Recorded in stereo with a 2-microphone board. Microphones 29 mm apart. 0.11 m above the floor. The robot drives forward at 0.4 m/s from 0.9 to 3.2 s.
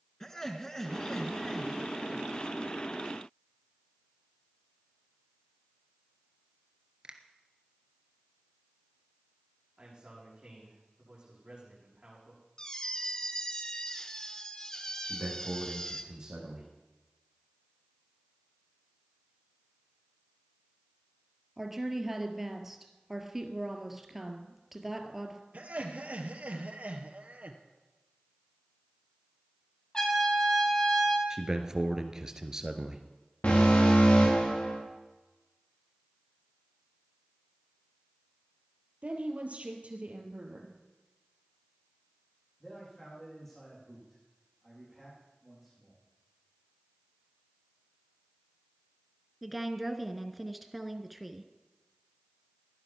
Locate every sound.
0.2 s laughter: 20° left (ahead or behind), 1.3 m; by 2.2 s 15° left (ahead or behind), 1.4 m
7.0 s a finger snap: 35° right (ahead or behind), 1.7 m
9.8 s a man speaking: 25° right (ahead or behind), 8 m
12.6 s a squeak: 25° left (ahead or behind), 1.1 m
15.0 s a man speaking: 20° right (ahead or behind), 6 m
21.6 s a woman speaking: 10° right (ahead or behind), 1.9 m
25.5 s laughter: 60° right (ahead or behind), 2 m
29.9 s a trumpet: 20° left (ahead or behind), 4.5 m
31.3 s a man speaking: 20° right (ahead or behind), 1.6 m
33.4 s an alarm: 70° left (ahead or behind), 7.5 m
39.0 s a woman speaking: 45° right (ahead or behind), 2.5 m
42.6 s a man speaking: 10° left (ahead or behind), 8.5 m
49.4 s a woman speaking: centre (ahead or behind), 1.2 m